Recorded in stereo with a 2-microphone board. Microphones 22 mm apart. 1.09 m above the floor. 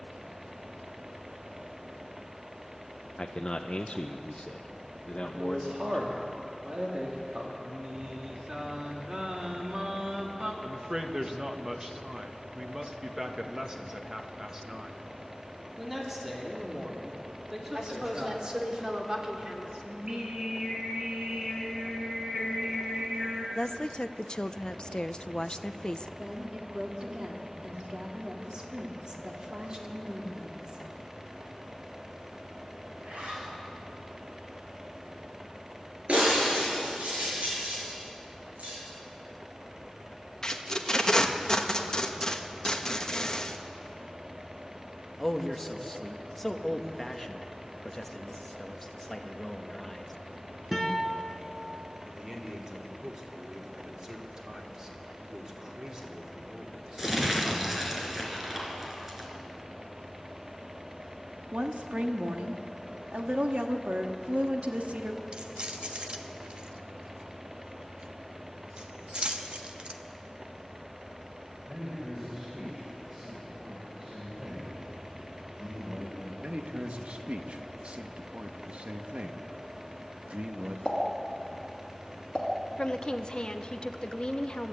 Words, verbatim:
I cannot answer you, he said, without more. It's hard. I'm afraid there's not much time. We must be back at lessons at half past nine. The next day in the morning, they took I suppose that silly fellow Buckingham with me. Leslie took the children upstairs to wash their faces. Then it broke together and gathered up the springs that flashed in the moonlight. Oh, you're so sweet. So old-fashioned, protested Missus Phillips, slightly rolling her eyes. The Indians on the coast believe that at certain times he goes crazy over the moment. One spring morning, a little yellow bird flew into the cedar. Many turns of speech seem to point to the same thing. Greenwood. From the king's hand, he took the gleaming helmet.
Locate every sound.
3.2 s a man speaking: 40° left (ahead or behind), 0.7 m
5.3 s a man speaking: 45° right (ahead or behind), 2.5 m
7.6 s singing: 35° right (ahead or behind), 2.0 m
10.6 s a man speaking: 25° right (ahead or behind), 1.6 m
15.8 s a man speaking: 10° right (ahead or behind), 2.5 m
17.7 s a woman speaking: 35° right (ahead or behind), 3 m
19.9 s singing: 50° right (ahead or behind), 4 m
23.6 s a woman speaking: 40° left (ahead or behind), 0.5 m
26.2 s a woman speaking: 40° right (ahead or behind), 2.5 m
32.9 s a zipper: 80° right, 6.5 m
36.1 s breaking glass: 85° right, 8.5 m
40.4 s tape being pulled: 30° left (ahead or behind), 1.3 m
45.2 s a man speaking: 10° left (ahead or behind), 1.5 m
50.7 s a guitar: 15° right (ahead or behind), 3 m
52.1 s a man speaking: 35° right (ahead or behind), 3 m
57.0 s crumpling: 15° right (ahead or behind), 3.5 m
61.5 s a woman speaking: 90° right, 1.6 m
65.3 s keys jangling: 50° right (ahead or behind), 1.1 m
71.7 s a man speaking: 30° right (ahead or behind), 5 m
76.4 s a man speaking: 70° right (ahead or behind), 1.1 m
80.8 s a pop: 40° left (ahead or behind), 2.5 m
82.8 s a woman speaking: 45° left (ahead or behind), 0.9 m